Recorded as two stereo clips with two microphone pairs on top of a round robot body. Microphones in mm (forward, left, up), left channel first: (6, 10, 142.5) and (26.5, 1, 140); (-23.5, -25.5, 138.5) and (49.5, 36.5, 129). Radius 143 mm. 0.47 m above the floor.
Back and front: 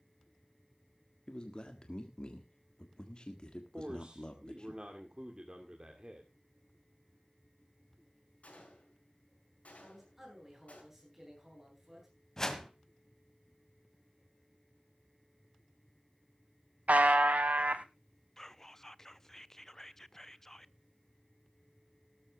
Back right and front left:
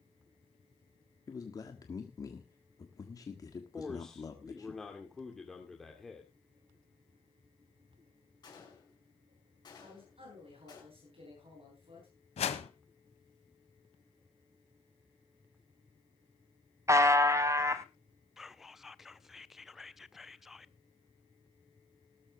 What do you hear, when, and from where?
1.3 s a man speaking: 175° right, 1.6 m
3.7 s a man speaking: 50° right, 2 m
8.4 s a gunshot: 170° left, 5.5 m
9.8 s a man speaking: 55° left, 9.5 m
12.4 s a whoosh: 130° right, 1.4 m
16.9 s a buzzer: 25° right, 0.6 m
18.4 s whispering: 105° left, 0.8 m